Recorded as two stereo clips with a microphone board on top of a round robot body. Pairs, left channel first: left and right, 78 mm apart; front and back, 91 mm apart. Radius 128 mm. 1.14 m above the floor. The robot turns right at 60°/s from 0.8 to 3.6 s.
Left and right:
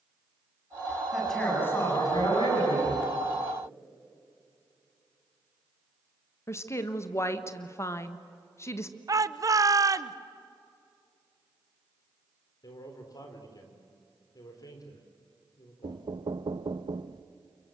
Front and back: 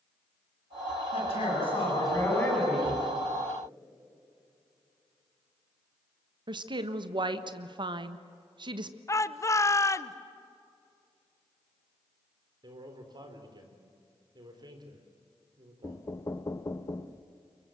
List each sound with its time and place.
1.1 s a man speaking: 5° right, 8.5 m; by 3.0 s 105° left, 8.5 m
6.5 s a woman speaking: 145° left, 1.4 m
9.1 s a shout: 55° right, 1.3 m
12.6 s a man speaking: 135° left, 4 m
15.8 s knocking: 60° right, 0.8 m